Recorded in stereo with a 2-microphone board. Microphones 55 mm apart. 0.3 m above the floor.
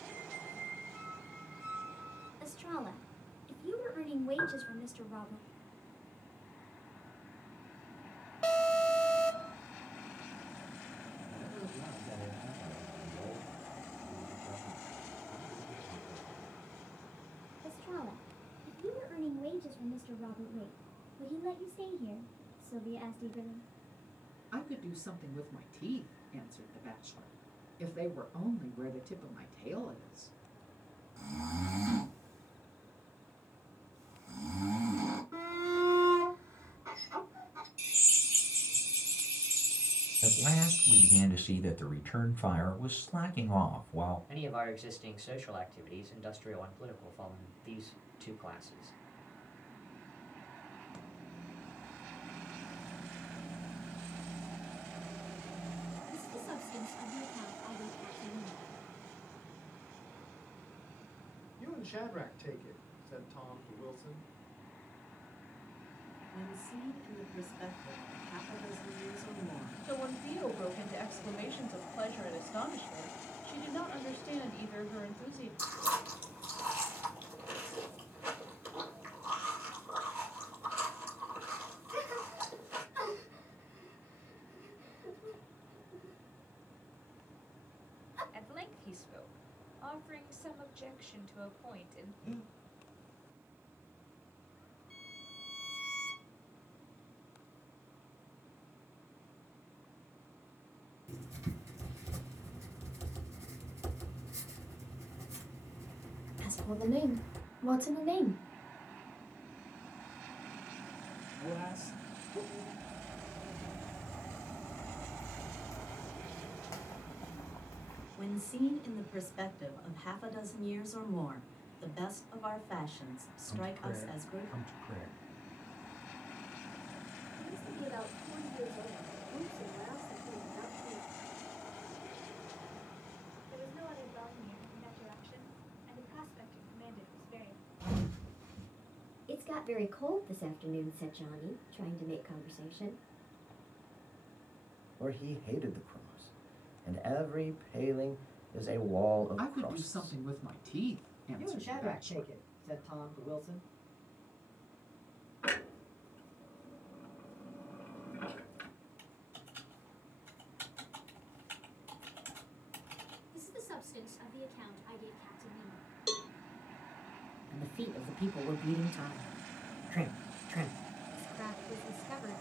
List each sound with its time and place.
0.1 s a squeak: 30° right (ahead or behind), 2 m
2.4 s a woman speaking: 5° right (ahead or behind), 1.2 m
4.4 s a piano: 45° left (ahead or behind), 1.5 m
8.4 s an alarm: 20° left (ahead or behind), 0.5 m
11.3 s a man speaking: 50° right (ahead or behind), 4 m
17.6 s a woman speaking: 40° right (ahead or behind), 3 m
24.5 s a woman speaking: 25° right (ahead or behind), 3.5 m
31.2 s snoring: 55° right (ahead or behind), 3 m
35.3 s a shout: 60° right (ahead or behind), 2.5 m
37.8 s a drill: 45° right (ahead or behind), 3.5 m
40.2 s a man speaking: 35° left (ahead or behind), 1.2 m
44.3 s a man speaking: 5° right (ahead or behind), 1.8 m
50.9 s a microwave: 15° right (ahead or behind), 0.9 m
56.1 s a woman speaking: 35° right (ahead or behind), 3 m
61.6 s a man speaking: 20° left (ahead or behind), 1.6 m
66.3 s a woman speaking: 5° left (ahead or behind), 1.4 m
69.9 s a woman speaking: 30° left (ahead or behind), 1.0 m
75.6 s chewing: 40° right (ahead or behind), 3.5 m
81.9 s a gasp: 35° right (ahead or behind), 1.7 m
88.3 s a woman speaking: 15° right (ahead or behind), 1.1 m
92.2 s breathing: 10° left (ahead or behind), 1.3 m
94.9 s a violin: 10° left (ahead or behind), 1.0 m
101.1 s writing: 55° right (ahead or behind), 3 m
106.4 s a woman speaking: 30° right (ahead or behind), 1.4 m
111.4 s a man speaking: 25° right (ahead or behind), 3.5 m
112.8 s footsteps: 5° right (ahead or behind), 1.4 m; by 118.1 s 60° left (ahead or behind), 1.8 m
118.2 s a woman speaking: 5° left (ahead or behind), 1.7 m
123.5 s a man speaking: 20° right (ahead or behind), 1.2 m
127.4 s a woman speaking: 50° right (ahead or behind), 1.9 m
133.5 s a woman speaking: 30° right (ahead or behind), 3 m
137.8 s a thud: 40° right (ahead or behind), 3.5 m
139.3 s a woman speaking: 25° right (ahead or behind), 1.0 m
145.0 s a man speaking: 35° right (ahead or behind), 1.0 m
149.4 s a woman speaking: 25° right (ahead or behind), 2.5 m
151.4 s a man speaking: 20° right (ahead or behind), 2.5 m
155.4 s a clunk: 35° left (ahead or behind), 1.8 m
159.0 s typing on a keyboard: 40° right (ahead or behind), 1.6 m
163.3 s a woman speaking: 55° right (ahead or behind), 2.5 m
166.1 s a cowbell: 5° right (ahead or behind), 0.6 m
167.5 s a man speaking: 25° right (ahead or behind), 1.0 m
171.1 s a woman speaking: 5° right (ahead or behind), 0.9 m